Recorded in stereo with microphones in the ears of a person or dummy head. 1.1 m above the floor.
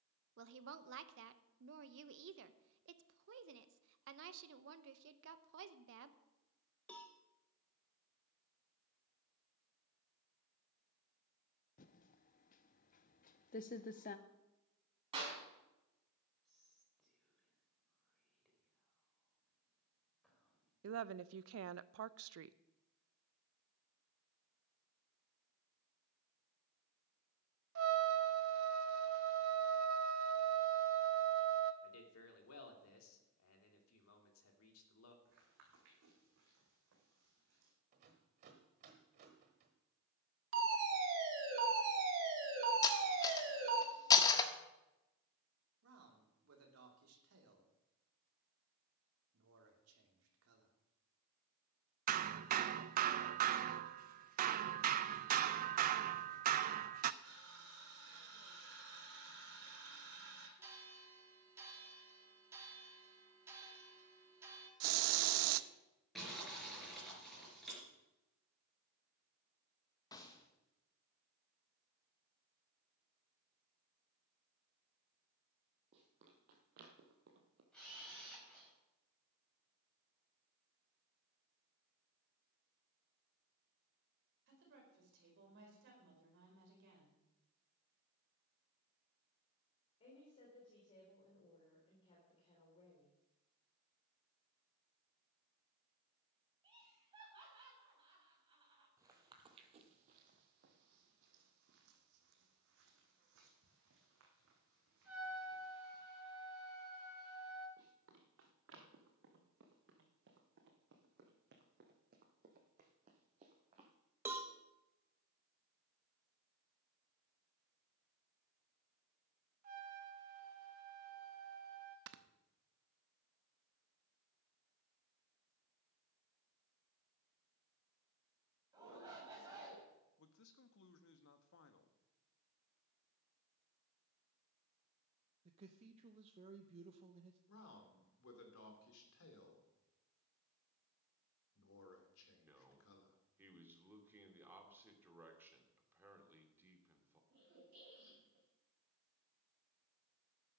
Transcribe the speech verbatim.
Well, he won't like that, nor you either. It's poisonous, and I shouldn't wonder if you'd got poisoned, Bab. This is the sound. eleven, if you can, at Park Street. I did fairly well at this, and in a few moments had reached the low... Round with a darkish tail. Nora changed color. At the breakfast table, my stepmother and I met again. Amy set the tea table in order and kept the kettle ready. But this conclusion is not final. The cathedral is very beautiful in its... Round with a darkish tail. Nora changed no, color. He was looking in the opposite direction, apparently deep in thought.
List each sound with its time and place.
0.4 s a woman speaking: 65° right (ahead or behind), 0.8 m
6.9 s a cowbell: 15° left (ahead or behind), 1.1 m
11.8 s typing on a keyboard: 35° left (ahead or behind), 0.8 m
15.1 s a clap: 25° right (ahead or behind), 6 m
16.4 s whispering: 5° left (ahead or behind), 5 m
20.8 s a woman speaking: 65° right (ahead or behind), 0.5 m
27.8 s a trumpet: 75° right (ahead or behind), 1.0 m
31.8 s a man speaking: 80° left, 2.5 m
35.2 s footsteps: 65° right (ahead or behind), 6 m; by 37.7 s 75° right (ahead or behind), 5.5 m
37.9 s a rattle: 35° right (ahead or behind), 1.2 m
40.5 s a fire alarm: 70° right (ahead or behind), 4 m
42.8 s cutlery clinking: 20° left (ahead or behind), 1.3 m
45.8 s a man speaking: 70° right (ahead or behind), 3 m
52.1 s hammering: 45° right (ahead or behind), 0.5 m
57.2 s crushing: 80° right, 5 m
60.6 s a bell: 20° right (ahead or behind), 3 m
64.8 s a hiss: 80° right, 0.7 m
66.2 s crumpling: 5° left (ahead or behind), 5.5 m
70.1 s a gunshot: 25° left (ahead or behind), 1.4 m
75.9 s running footsteps: 30° right (ahead or behind), 2.5 m; by 77.6 s 55° right (ahead or behind), 1.8 m
77.7 s a camera shutter: 10° left (ahead or behind), 6 m
84.5 s a woman speaking: 60° right (ahead or behind), 4.5 m
90.0 s a woman speaking: 35° left (ahead or behind), 3.5 m
96.6 s laughter: 20° right (ahead or behind), 6.5 m
99.0 s footsteps: 20° right (ahead or behind), 1.6 m; by 106.0 s 65° right (ahead or behind), 5.5 m
105.0 s a trumpet: centre (ahead or behind), 7.5 m
107.8 s running footsteps: 75° right (ahead or behind), 5 m; by 113.9 s 30° right (ahead or behind), 2.5 m
114.2 s a cowbell: 5° right (ahead or behind), 1.1 m
119.6 s a trumpet: 45° right (ahead or behind), 1.5 m
122.1 s snoring: 55° right (ahead or behind), 0.6 m
128.7 s a shout: 15° right (ahead or behind), 6 m
130.2 s a man speaking: 70° left (ahead or behind), 1.2 m
135.4 s a man speaking: 40° right (ahead or behind), 0.8 m
137.5 s a man speaking: 85° left, 2.5 m
142.4 s a man speaking: 15° right (ahead or behind), 2.5 m
147.3 s a squeak: 60° right (ahead or behind), 6.5 m